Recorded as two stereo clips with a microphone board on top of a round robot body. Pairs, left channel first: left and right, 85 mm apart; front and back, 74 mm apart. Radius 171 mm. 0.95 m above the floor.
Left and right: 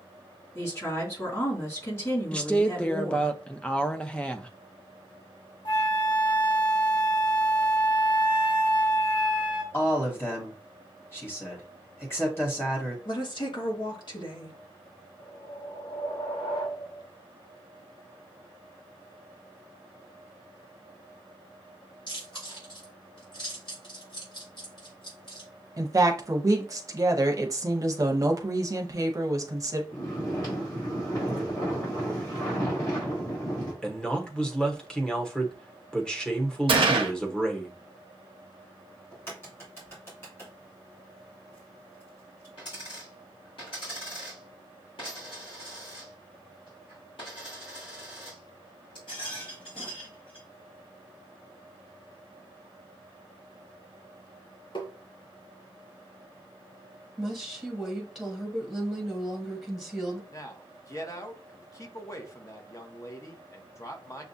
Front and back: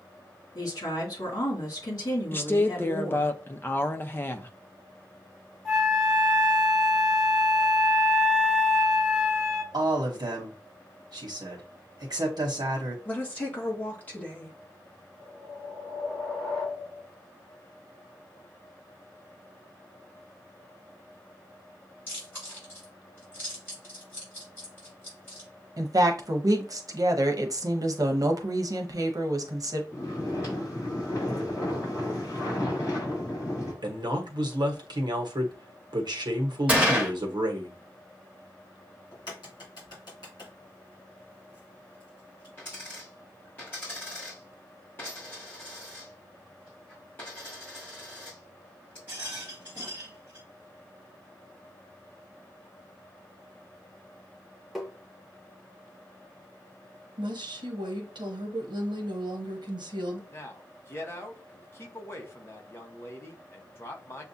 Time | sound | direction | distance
0.6 | a woman speaking | 35° left | 2.5 m
2.3 | a woman speaking | 25° left | 0.9 m
5.7 | a flute | 80° left | 1.6 m
9.7 | a man speaking | 155° left | 1.1 m
13.1 | a woman speaking | 65° left | 1.7 m
15.2 | a whoosh | 65° left | 1.5 m
22.1 | chewing | 60° left | 3.5 m
25.8 | a woman speaking | 140° right | 0.9 m
29.9 | snoring | 45° left | 3 m
33.8 | a man speaking | 170° left | 1.1 m
36.7 | a gunshot | 105° right | 0.8 m
39.1 | a crack | 30° left | 2.5 m
42.6 | a dropped coin | 65° left | 2.5 m
49.1 | a rattle | 110° left | 1.4 m
54.8 | tapping | 90° left | 1.3 m
57.2 | a woman speaking | straight behind | 1.2 m
60.3 | a man speaking | 45° left | 1.3 m